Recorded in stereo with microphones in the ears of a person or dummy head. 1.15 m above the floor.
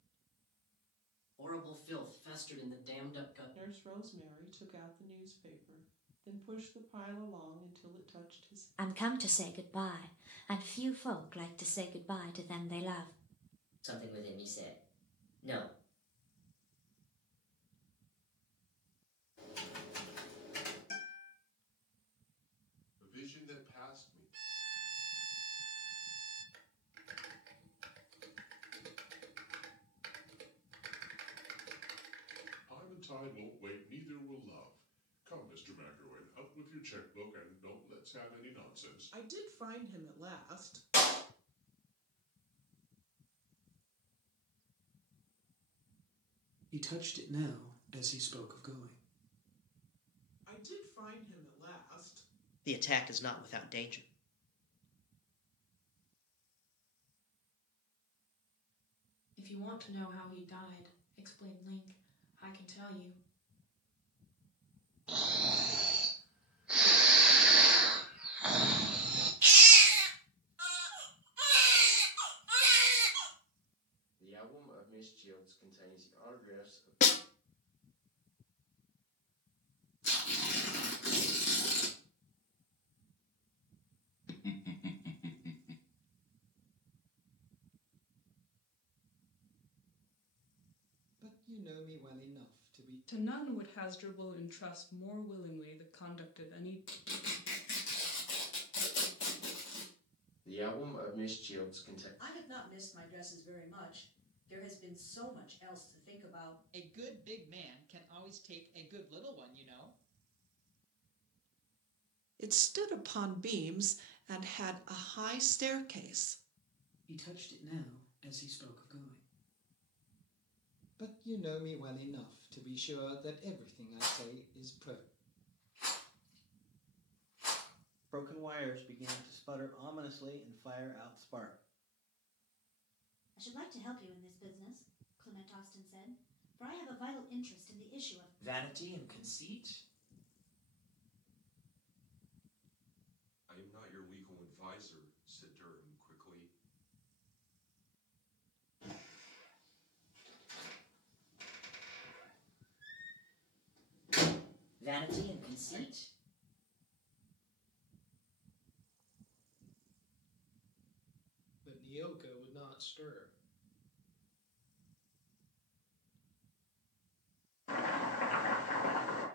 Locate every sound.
1.4 s a man speaking: 85° left, 2 m
3.5 s a woman speaking: 30° right (ahead or behind), 0.7 m
8.8 s a woman speaking: 10° left (ahead or behind), 0.5 m
13.8 s a man speaking: 65° left (ahead or behind), 2 m
19.4 s typing on a keyboard: 60° left (ahead or behind), 3 m
20.9 s a guitar: 50° left (ahead or behind), 1.7 m
23.0 s a man speaking: 80° left, 2.5 m
24.3 s a violin: 70° right (ahead or behind), 0.8 m
26.5 s typing on a keyboard: 60° right (ahead or behind), 0.9 m
32.7 s a man speaking: 60° left (ahead or behind), 2.5 m
39.1 s a woman speaking: 15° right (ahead or behind), 0.9 m
40.9 s a clap: 50° left (ahead or behind), 2 m
46.7 s a man speaking: 15° right (ahead or behind), 0.6 m
50.5 s a woman speaking: 85° left, 3 m
52.7 s a man speaking: 45° left (ahead or behind), 0.5 m
59.4 s a woman speaking: 50° left (ahead or behind), 1.9 m
65.1 s snoring: 5° right (ahead or behind), 0.6 m
69.4 s a baby crying: 10° right (ahead or behind), 0.9 m
74.2 s a man speaking: 25° left (ahead or behind), 1.7 m
77.0 s a snare drum: 40° left (ahead or behind), 0.5 m
80.0 s tearing paper: 65° left (ahead or behind), 3 m
84.3 s laughter: 15° left (ahead or behind), 0.6 m
91.2 s a man speaking: 20° right (ahead or behind), 0.5 m
93.1 s a woman speaking: 65° left (ahead or behind), 0.9 m
96.9 s tearing paper: 75° left (ahead or behind), 1.8 m
100.5 s a man speaking: 35° left (ahead or behind), 1.6 m
102.2 s a woman speaking: 35° left (ahead or behind), 3 m
106.7 s a woman speaking: 40° right (ahead or behind), 0.8 m
112.4 s a woman speaking: 45° right (ahead or behind), 0.5 m
117.1 s a man speaking: 15° left (ahead or behind), 1.8 m
121.0 s a man speaking: 20° left (ahead or behind), 0.5 m
124.0 s a rattle: 70° left (ahead or behind), 3.5 m
128.1 s a man speaking: 15° right (ahead or behind), 0.7 m
133.4 s a woman speaking: 25° left (ahead or behind), 1.0 m
138.4 s a man speaking: 20° left (ahead or behind), 1.1 m
143.5 s a man speaking: 60° left (ahead or behind), 3 m
148.8 s a door slam: 50° left (ahead or behind), 3 m
154.8 s a man speaking: 60° left (ahead or behind), 1.4 m
161.7 s a man speaking: 60° left (ahead or behind), 1.3 m
167.7 s chopping: 40° left (ahead or behind), 1.1 m